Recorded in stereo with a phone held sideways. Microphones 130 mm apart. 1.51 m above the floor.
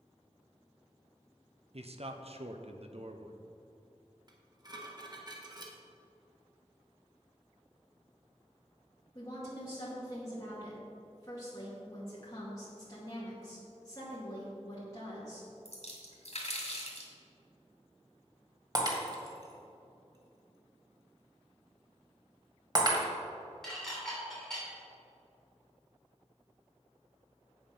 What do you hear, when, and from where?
1.7 s a man speaking: 55° right (ahead or behind), 0.8 m
4.3 s dishes clattering: 35° right (ahead or behind), 1.3 m
9.2 s a woman speaking: 25° left (ahead or behind), 2 m
15.7 s a splash: 60° left (ahead or behind), 2 m
18.8 s breaking glass: 35° right (ahead or behind), 1.6 m
23.6 s dishes clattering: 5° left (ahead or behind), 3 m